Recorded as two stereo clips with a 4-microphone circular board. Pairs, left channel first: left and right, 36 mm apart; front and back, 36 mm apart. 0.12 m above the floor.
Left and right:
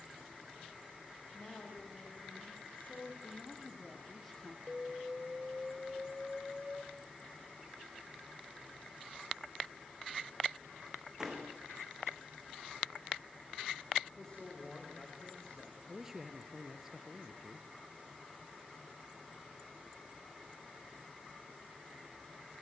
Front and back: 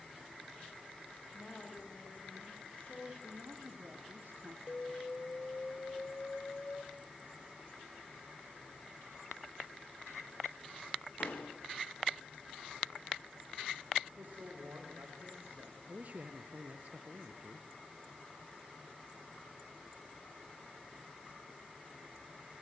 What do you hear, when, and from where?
1.3 s a woman speaking: 50° left, 9 m
3.2 s a woman speaking: 170° left, 5 m
4.7 s an alarm: 20° left, 1.3 m
11.2 s a door slam: 15° right, 5.5 m
14.1 s a man speaking: 165° left, 10 m
15.9 s a man speaking: 165° right, 1.7 m